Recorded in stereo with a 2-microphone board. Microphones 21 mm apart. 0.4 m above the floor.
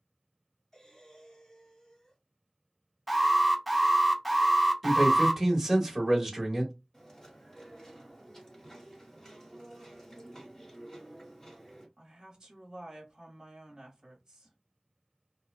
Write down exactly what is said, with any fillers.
You pay fifteen cents for registering it. I have to rely upon my own efforts.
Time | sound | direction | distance
0.7 | breathing | 30° left (ahead or behind) | 1.4 m
3.1 | an alarm | 5° left (ahead or behind) | 1.4 m
4.8 | a man speaking | 10° right (ahead or behind) | 1.2 m
6.9 | chewing | 25° left (ahead or behind) | 1.6 m
12.0 | a woman speaking | 35° right (ahead or behind) | 1.2 m